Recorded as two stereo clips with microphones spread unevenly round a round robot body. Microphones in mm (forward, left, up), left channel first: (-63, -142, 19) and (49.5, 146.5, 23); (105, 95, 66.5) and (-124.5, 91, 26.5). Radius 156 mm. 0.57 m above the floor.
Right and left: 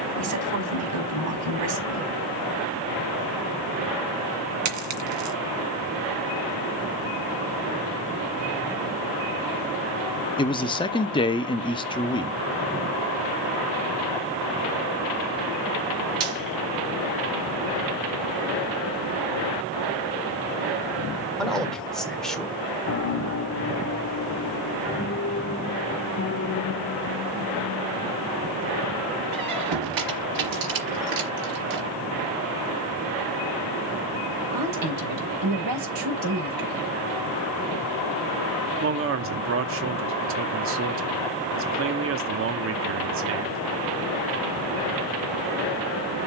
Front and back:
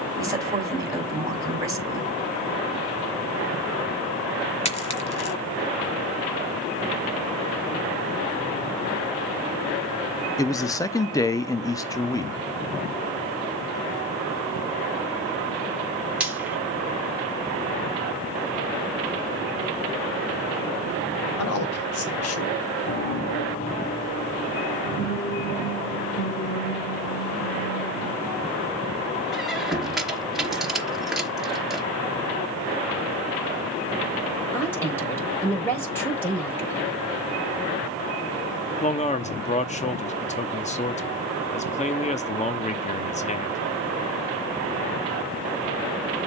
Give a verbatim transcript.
Is that for the Meet of the Mockingbird recipe? It was the second day in Easter week. Allocate section. Grant entered, and the rest trooped in after him. Long arms and broad shoulders betokened swordsman, as plainly as the long rapier in his hand.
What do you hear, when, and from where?
0.1 s a woman speaking: 105° left, 4 m
4.7 s a dropped coin: 65° left, 2.0 m
10.4 s a man speaking: 75° right, 0.6 m
16.2 s frying: 95° left, 3 m
21.4 s a man speaking: 25° right, 1.5 m
22.9 s a piano: 60° right, 0.9 m
29.3 s a squeak: 90° left, 4 m
34.5 s a woman speaking: 85° left, 3.5 m
38.8 s a man speaking: 60° left, 0.9 m